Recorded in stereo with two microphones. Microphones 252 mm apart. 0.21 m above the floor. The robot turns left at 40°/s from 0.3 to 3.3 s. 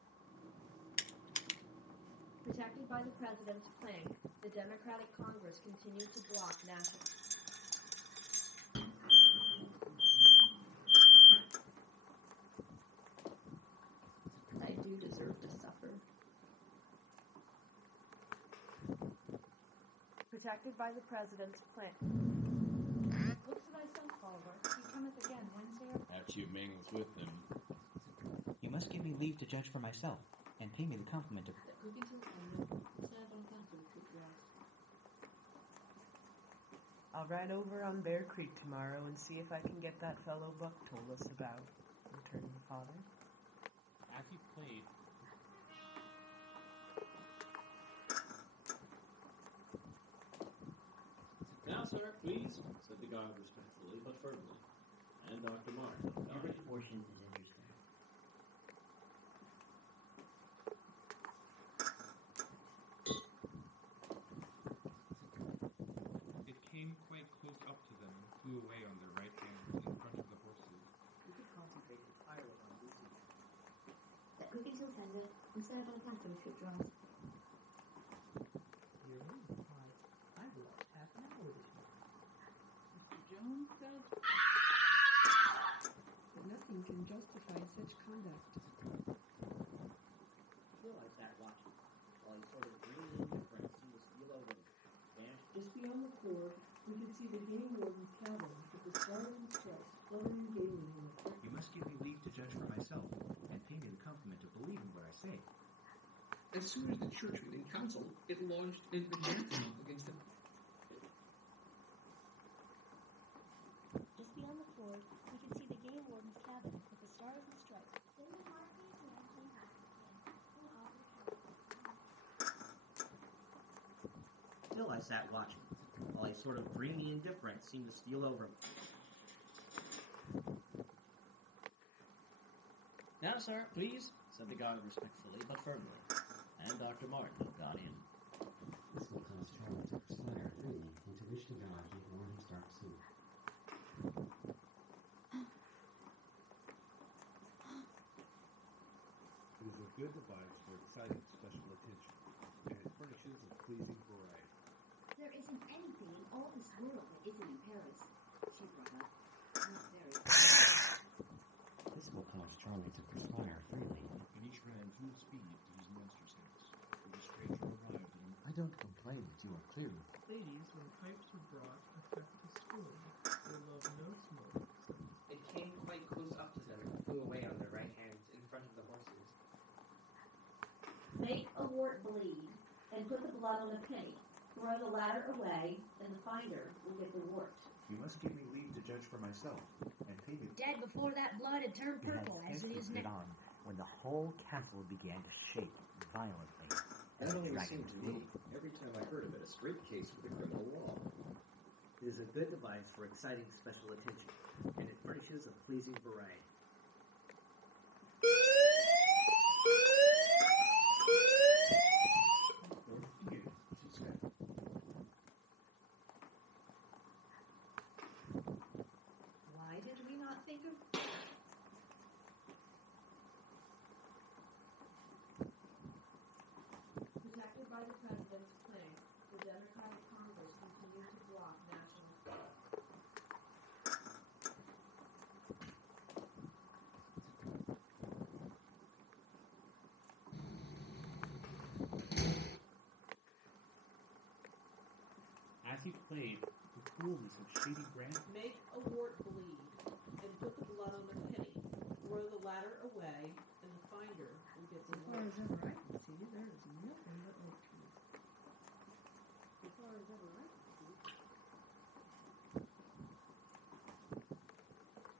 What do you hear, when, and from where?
1.0 s crushing: 35° left (ahead or behind), 0.7 m; by 1.6 s 25° left (ahead or behind), 0.7 m
2.5 s a woman speaking: 140° right, 4.5 m; by 7.0 s 175° right, 4.5 m
6.0 s cutlery clinking: 45° right (ahead or behind), 1.0 m
8.8 s a fire alarm: 55° right (ahead or behind), 3.5 m
14.5 s a woman speaking: 15° right (ahead or behind), 3.5 m
20.3 s a woman speaking: 10° right (ahead or behind), 1.0 m
22.0 s a phone buzzing: 5° left (ahead or behind), 0.6 m
23.4 s a woman speaking: centre (ahead or behind), 6 m
26.1 s a man speaking: 30° left (ahead or behind), 1.3 m
28.6 s a man speaking: 25° left (ahead or behind), 1.1 m
31.6 s a woman speaking: 50° right (ahead or behind), 6 m
37.1 s a woman speaking: 10° right (ahead or behind), 1.3 m
44.1 s a man speaking: 20° left (ahead or behind), 1.0 m
45.5 s a trumpet: 45° right (ahead or behind), 8 m
51.6 s a man speaking: 35° right (ahead or behind), 7.5 m
56.3 s a man speaking: 35° right (ahead or behind), 6.5 m
63.1 s a cowbell: 55° right (ahead or behind), 1.9 m
66.5 s a man speaking: 45° left (ahead or behind), 2.5 m
71.3 s a man speaking: 10° right (ahead or behind), 5.5 m
74.4 s a woman speaking: 35° right (ahead or behind), 6.5 m
79.0 s a man speaking: 70° right (ahead or behind), 3 m
82.9 s a woman speaking: 5° right (ahead or behind), 4.5 m
84.2 s a scream: 65° right (ahead or behind), 2 m
86.3 s a woman speaking: 40° left (ahead or behind), 1.6 m
90.8 s a man speaking: 20° right (ahead or behind), 5 m
95.5 s a woman speaking: 60° right (ahead or behind), 4 m
101.4 s a man speaking: 55° right (ahead or behind), 2.5 m
106.5 s a man speaking: 40° left (ahead or behind), 3.5 m
109.1 s tape being pulled: 5° left (ahead or behind), 5 m
110.9 s footsteps: 45° right (ahead or behind), 8.5 m
114.2 s a woman speaking: 25° right (ahead or behind), 1.2 m
118.2 s a woman speaking: 25° right (ahead or behind), 6 m
124.7 s a man speaking: 60° right (ahead or behind), 1.8 m
128.6 s a cupboard door: 50° left (ahead or behind), 3 m
133.2 s a man speaking: 40° left (ahead or behind), 1.3 m
138.9 s a man speaking: 60° right (ahead or behind), 6.5 m
145.3 s a gasp: 5° left (ahead or behind), 1.8 m
149.6 s a man speaking: 30° right (ahead or behind), 1.3 m
155.2 s a woman speaking: 50° right (ahead or behind), 5 m
160.2 s a drill: 10° left (ahead or behind), 0.9 m
161.9 s a man speaking: 30° right (ahead or behind), 1.3 m
164.3 s a man speaking: 45° right (ahead or behind), 2 m
168.4 s a man speaking: 15° left (ahead or behind), 1.0 m
170.3 s a woman speaking: 55° right (ahead or behind), 3 m
175.3 s a man speaking: 40° right (ahead or behind), 8.5 m
181.2 s a woman speaking: 25° right (ahead or behind), 9.5 m
187.9 s a man speaking: 15° right (ahead or behind), 5.5 m
190.6 s a woman speaking: 40° right (ahead or behind), 1.6 m
192.0 s a man speaking: 10° right (ahead or behind), 1.1 m
197.2 s a man speaking: 55° right (ahead or behind), 5.5 m
202.0 s a man speaking: 10° right (ahead or behind), 3.5 m
208.2 s an alarm: 30° right (ahead or behind), 1.8 m
212.6 s a man speaking: 40° left (ahead or behind), 3 m
219.5 s a woman speaking: 65° right (ahead or behind), 4 m
220.9 s a gunshot: 5° left (ahead or behind), 4.5 m
227.2 s a woman speaking: 60° right (ahead or behind), 6 m
232.2 s knocking: 40° right (ahead or behind), 9.5 m
235.6 s snoring: 15° right (ahead or behind), 6.5 m
240.3 s a door slam: 40° left (ahead or behind), 1.2 m
245.6 s a man speaking: 30° left (ahead or behind), 3.5 m
248.3 s a woman speaking: centre (ahead or behind), 3.5 m
254.8 s a woman speaking: 45° left (ahead or behind), 1.3 m
259.5 s a woman speaking: 10° right (ahead or behind), 5.5 m
261.0 s dripping: 60° left (ahead or behind), 2.5 m